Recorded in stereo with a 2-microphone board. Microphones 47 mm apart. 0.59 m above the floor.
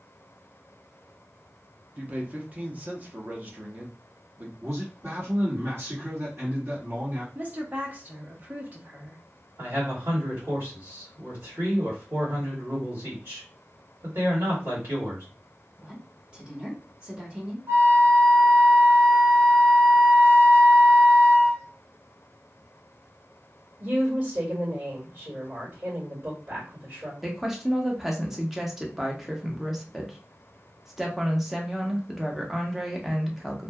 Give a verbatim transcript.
You paid fifteen cents for registering it. Like, was it battle and massacre that ended that long after? Mister Baxter approved of her. I have a hundred horses, worth three or four hundred rubles each. But they are not like yours. What? To dinner? Said D'Artagnan. You've mistaken the name, she remarked, handing the book back with a shrug. They questioned all the peasants suggested by Tryphon Borissovich. Stepan and Semyon, the driver Andrei, and Kalgan.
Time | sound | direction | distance
2.0 | a man speaking | 30° right (ahead or behind) | 0.7 m
4.6 | a man speaking | 45° right (ahead or behind) | 1.8 m
7.3 | a woman speaking | 35° right (ahead or behind) | 0.8 m
9.6 | a man speaking | 50° right (ahead or behind) | 1.9 m
15.8 | a woman speaking | 25° right (ahead or behind) | 1.5 m
17.7 | a flute | 55° right (ahead or behind) | 1.3 m
23.8 | a woman speaking | 40° right (ahead or behind) | 1.7 m
27.2 | a woman speaking | 5° right (ahead or behind) | 0.6 m